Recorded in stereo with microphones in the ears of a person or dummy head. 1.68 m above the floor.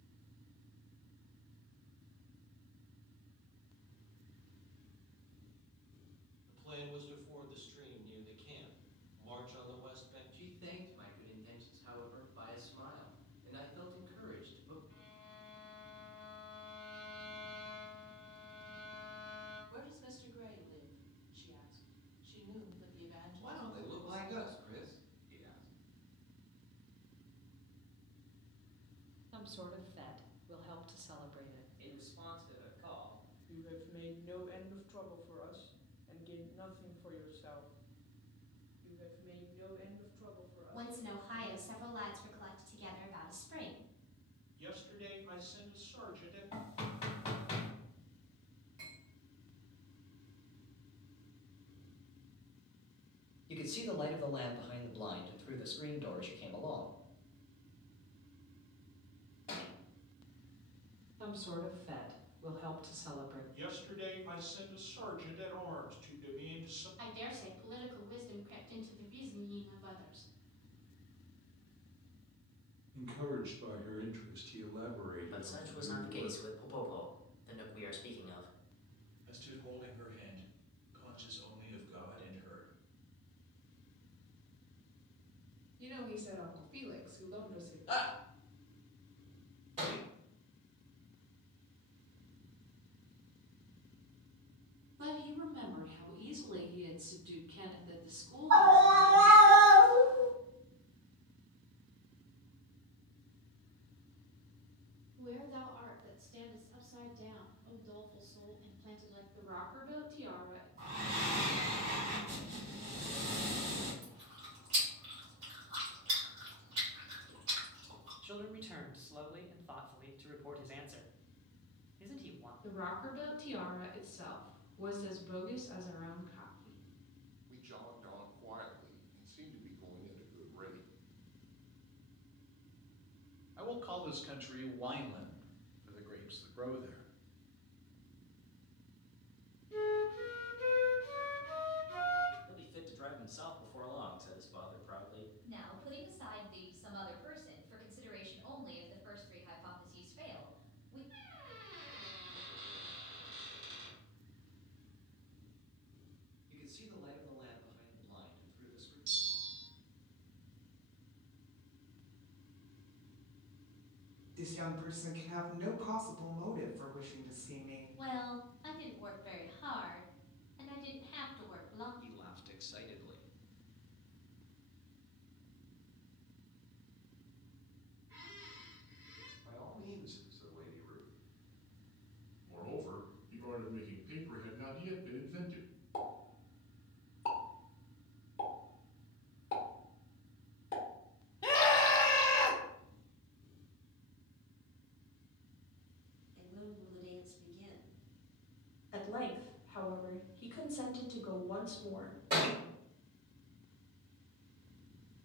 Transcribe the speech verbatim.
The plan was to ford the stream near the camp, march on the west bank. She thanked my good intentions, however, by a smile, and I felt encouraged to book. Where does Mister Gray live? She asked. She knew that the evangelist... Why don't they look like us, Chris? He asked. Some sort of fete will help to celebrate it. In response to her call, you have made no end of trouble for us and gained nothing for yourself. You have made no end of trouble for us. Once in Ohio, several lads were collected together about a spring. Yesterday, I sent a sergeant at... You could see the light of the lamp behind the blind and through the screen door as you came along. Some sort of fete will help to celebrate. Yesterday, I sent a sergeant at arms to demand some... I dare say political wisdom crept into the reasoning of others. Encouraged by her interest, he elaborated. But such was not the case with Popopo, the nook we are speaking of. I stood holding her hand, conscious only of God and her. You know, he said Uncle Felix, who loaned us his... Ah! But he remembered how easily he had subdued Kenneth at the school. Where thou art that standest upside down, O doleful soul, implanted like the Rockerville tiara. Children returned slowly and thoughtfully to report his answer. Isn't he one? The Rockerville tiara itself was as bogus as our own copy. We jogged on quietly and seemed to be going at a good rate. I will call this country Wineland for the grapes that grow there. He'll be fit to drive himself before long, said his father proudly. Now, putting aside the some other person for consideration only if the first three hypotheses fail, we... You could see the light of the lamp behind the blind and through the screen. This young person can have no possible motive for wishing to see me. Well, I didn't work very hard, and I didn't have to work long. He laughed excitedly. By all means, said Lady Ruth. Moreover, the art of making paper had not yet been invented. At length, however, he consented to go once more.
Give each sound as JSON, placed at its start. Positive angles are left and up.
{"t": 6.5, "sound": "a man speaking", "side_deg": -60, "distance_m": 1.4}
{"t": 10.3, "sound": "a man speaking", "side_deg": -55, "distance_m": 1.5}
{"t": 14.9, "sound": "a violin", "side_deg": -45, "distance_m": 1.8}
{"t": 19.7, "sound": "a woman speaking", "side_deg": -70, "distance_m": 1.4}
{"t": 23.4, "sound": "a man speaking", "side_deg": -70, "distance_m": 2.0}
{"t": 29.3, "sound": "a woman speaking", "side_deg": -30, "distance_m": 0.6}
{"t": 31.8, "sound": "a man speaking", "side_deg": -80, "distance_m": 1.7}
{"t": 33.5, "sound": "a woman speaking", "side_deg": 20, "distance_m": 0.6}
{"t": 38.8, "sound": "a woman speaking", "side_deg": -70, "distance_m": 2.0}
{"t": 40.7, "sound": "a woman speaking", "side_deg": -75, "distance_m": 1.9}
{"t": 44.6, "sound": "a man speaking", "side_deg": -70, "distance_m": 1.8}
{"t": 46.5, "sound": "knocking", "side_deg": 35, "distance_m": 1.3}
{"t": 48.8, "sound": "cutlery clinking", "side_deg": -50, "distance_m": 1.3}
{"t": 53.5, "sound": "a man speaking", "side_deg": 30, "distance_m": 1.0}
{"t": 59.5, "sound": "a thud", "side_deg": 40, "distance_m": 1.6}
{"t": 61.2, "sound": "a woman speaking", "side_deg": -50, "distance_m": 1.1}
{"t": 63.5, "sound": "a man speaking", "side_deg": -60, "distance_m": 1.4}
{"t": 67.0, "sound": "a woman speaking", "side_deg": -65, "distance_m": 1.8}
{"t": 72.9, "sound": "a man speaking", "side_deg": -55, "distance_m": 1.0}
{"t": 75.3, "sound": "a man speaking", "side_deg": 50, "distance_m": 1.2}
{"t": 79.3, "sound": "a man speaking", "side_deg": -60, "distance_m": 1.5}
{"t": 85.8, "sound": "a woman speaking", "side_deg": -50, "distance_m": 1.2}
{"t": 87.9, "sound": "a shout", "side_deg": 35, "distance_m": 0.5}
{"t": 89.8, "sound": "a thud", "side_deg": -40, "distance_m": 1.9}
{"t": 95.0, "sound": "a woman speaking", "side_deg": -60, "distance_m": 1.6}
{"t": 98.5, "sound": "a scream", "side_deg": -65, "distance_m": 1.0}
{"t": 105.2, "sound": "a woman speaking", "side_deg": -70, "distance_m": 0.8}
{"t": 109.3, "sound": "a woman speaking", "side_deg": -75, "distance_m": 1.8}
{"t": 110.8, "sound": "breathing", "side_deg": -60, "distance_m": 2.0}
{"t": 114.0, "sound": "chewing", "side_deg": -75, "distance_m": 1.6}
{"t": 118.2, "sound": "a man speaking", "side_deg": -10, "distance_m": 0.7}
{"t": 122.6, "sound": "a woman speaking", "side_deg": 45, "distance_m": 1.2}
{"t": 127.5, "sound": "a man speaking", "side_deg": -40, "distance_m": 0.6}
{"t": 133.6, "sound": "a man speaking", "side_deg": -10, "distance_m": 0.7}
{"t": 139.7, "sound": "a flute", "side_deg": 10, "distance_m": 0.7}
{"t": 142.5, "sound": "a man speaking", "side_deg": 80, "distance_m": 1.1}
{"t": 145.4, "sound": "a woman speaking", "side_deg": -75, "distance_m": 1.1}
{"t": 151.1, "sound": "a squeak", "side_deg": -45, "distance_m": 1.0}
{"t": 156.5, "sound": "a man speaking", "side_deg": -60, "distance_m": 2.0}
{"t": 159.1, "sound": "a bell", "side_deg": -55, "distance_m": 1.2}
{"t": 164.4, "sound": "a woman speaking", "side_deg": -45, "distance_m": 1.4}
{"t": 168.0, "sound": "a woman speaking", "side_deg": 25, "distance_m": 0.8}
{"t": 172.0, "sound": "a man speaking", "side_deg": 55, "distance_m": 0.6}
{"t": 178.1, "sound": "a squeak", "side_deg": -20, "distance_m": 0.8}
{"t": 179.4, "sound": "a man speaking", "side_deg": -65, "distance_m": 1.7}
{"t": 182.4, "sound": "a man speaking", "side_deg": -70, "distance_m": 1.9}
{"t": 185.9, "sound": "a pop", "side_deg": 45, "distance_m": 1.1}
{"t": 191.4, "sound": "a scream", "side_deg": 20, "distance_m": 0.7}
{"t": 196.3, "sound": "a woman speaking", "side_deg": -65, "distance_m": 1.9}
{"t": 198.9, "sound": "a woman speaking", "side_deg": 60, "distance_m": 1.0}
{"t": 202.3, "sound": "a thud", "side_deg": -45, "distance_m": 1.8}